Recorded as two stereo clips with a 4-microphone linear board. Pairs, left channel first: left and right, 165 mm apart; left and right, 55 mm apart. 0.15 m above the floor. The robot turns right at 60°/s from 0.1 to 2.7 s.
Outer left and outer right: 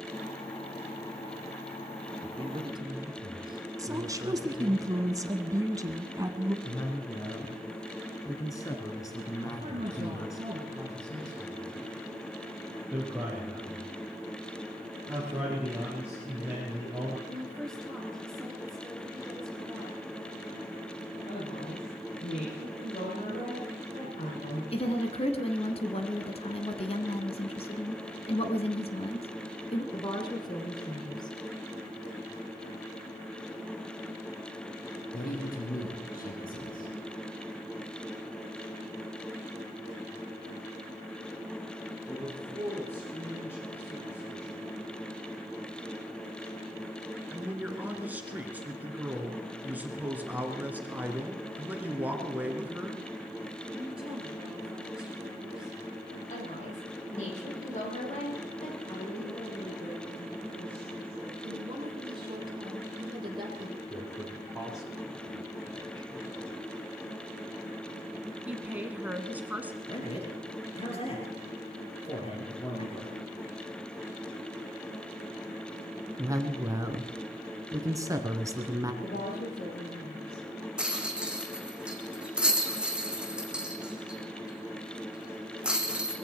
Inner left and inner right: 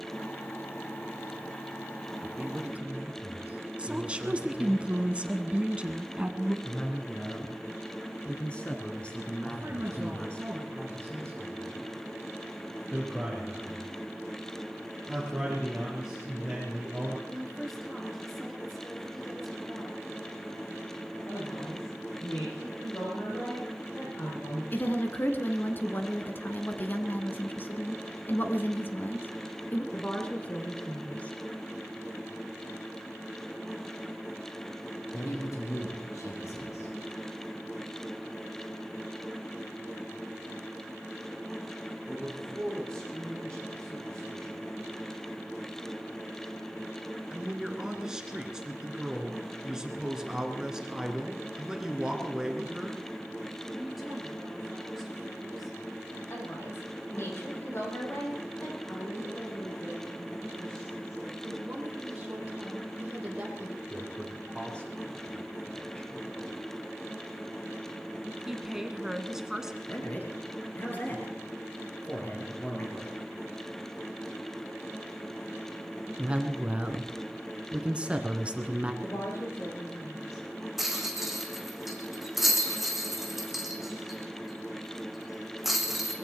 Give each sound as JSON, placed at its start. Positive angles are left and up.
{"t": 2.2, "sound": "a man speaking", "side_deg": -25, "distance_m": 1.3}
{"t": 3.8, "sound": "a woman speaking", "side_deg": -20, "distance_m": 1.1}
{"t": 6.7, "sound": "a woman speaking", "side_deg": 20, "distance_m": 1.3}
{"t": 9.4, "sound": "a man speaking", "side_deg": -45, "distance_m": 2.5}
{"t": 12.9, "sound": "a man speaking", "side_deg": -10, "distance_m": 4.0}
{"t": 17.3, "sound": "a woman speaking", "side_deg": 5, "distance_m": 3.0}
{"t": 21.3, "sound": "a woman speaking", "side_deg": 45, "distance_m": 7.5}
{"t": 24.7, "sound": "a woman speaking", "side_deg": 35, "distance_m": 1.4}
{"t": 29.9, "sound": "a woman speaking", "side_deg": 25, "distance_m": 1.9}
{"t": 35.1, "sound": "a man speaking", "side_deg": 60, "distance_m": 3.5}
{"t": 42.1, "sound": "a man speaking", "side_deg": 15, "distance_m": 6.0}
{"t": 47.3, "sound": "a man speaking", "side_deg": -10, "distance_m": 2.5}
{"t": 53.7, "sound": "a woman speaking", "side_deg": -5, "distance_m": 5.5}
{"t": 56.3, "sound": "a woman speaking", "side_deg": 50, "distance_m": 6.5}
{"t": 58.9, "sound": "a woman speaking", "side_deg": 35, "distance_m": 9.0}
{"t": 61.4, "sound": "a woman speaking", "side_deg": -30, "distance_m": 5.5}
{"t": 63.9, "sound": "a man speaking", "side_deg": 20, "distance_m": 4.0}
{"t": 68.5, "sound": "a woman speaking", "side_deg": -10, "distance_m": 1.2}
{"t": 69.9, "sound": "a man speaking", "side_deg": 35, "distance_m": 3.5}
{"t": 76.2, "sound": "a woman speaking", "side_deg": -20, "distance_m": 1.3}
{"t": 79.0, "sound": "a woman speaking", "side_deg": 80, "distance_m": 10.0}
{"t": 80.8, "sound": "a rattle", "side_deg": -5, "distance_m": 1.5}